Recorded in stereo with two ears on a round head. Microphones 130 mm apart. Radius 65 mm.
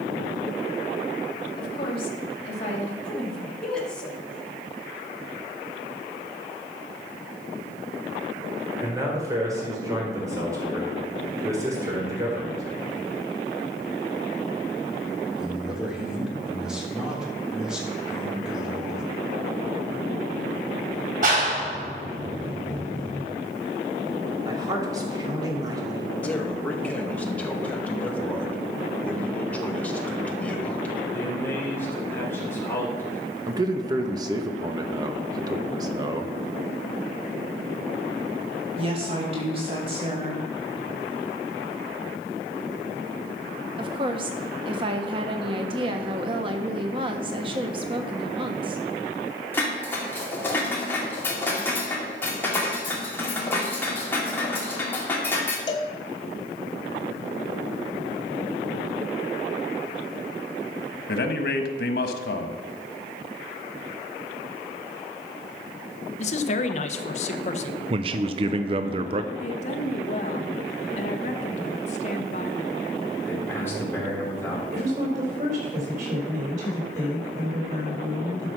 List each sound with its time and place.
1.6 s a woman speaking: 35° left (ahead or behind), 2.5 m; by 2.9 s 50° left (ahead or behind), 2.5 m
3.0 s a woman speaking: 5° left (ahead or behind), 2.5 m
8.8 s a man speaking: 25° right (ahead or behind), 4.5 m
15.4 s a man speaking: 5° right (ahead or behind), 3.5 m
21.2 s a clap: 60° right (ahead or behind), 5.5 m
24.4 s a man speaking: 25° right (ahead or behind), 2.5 m
26.2 s a man speaking: 10° left (ahead or behind), 1.8 m
31.1 s a man speaking: 15° left (ahead or behind), 3.5 m
33.5 s a man speaking: 25° right (ahead or behind), 1.1 m
38.8 s a woman speaking: 40° right (ahead or behind), 1.9 m
43.8 s a woman speaking: 35° right (ahead or behind), 1.3 m
49.5 s dishes clattering: 15° left (ahead or behind), 2.5 m
55.7 s a cowbell: 30° left (ahead or behind), 1.1 m
61.1 s a man speaking: 70° left (ahead or behind), 1.3 m
66.2 s a man speaking: 50° left (ahead or behind), 1.0 m
67.9 s a man speaking: 40° right (ahead or behind), 0.5 m
69.4 s a woman speaking: 50° left (ahead or behind), 1.5 m
73.3 s a man speaking: 15° left (ahead or behind), 4.5 m
74.7 s a woman speaking: 55° right (ahead or behind), 5 m